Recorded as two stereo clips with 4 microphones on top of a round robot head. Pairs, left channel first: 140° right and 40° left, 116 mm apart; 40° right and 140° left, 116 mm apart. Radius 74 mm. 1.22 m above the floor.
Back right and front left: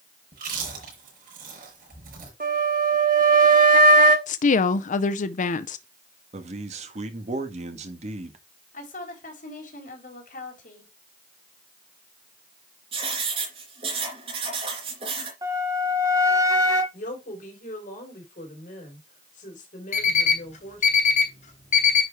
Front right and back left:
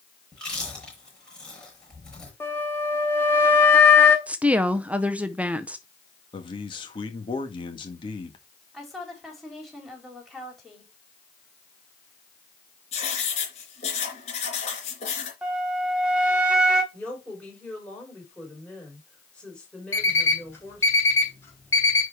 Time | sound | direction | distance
0.3 | chewing | 40° left | 5.5 m
2.4 | a flute | 30° left | 1.1 m
4.3 | a woman speaking | 140° right | 0.5 m
6.3 | a man speaking | 10° left | 1.6 m
8.7 | a woman speaking | 130° right | 4 m
12.9 | writing | 5° right | 3 m
15.4 | a flute | 65° left | 1.1 m
16.9 | a woman speaking | 120° right | 4.5 m
19.9 | an alarm clock | 110° right | 3.5 m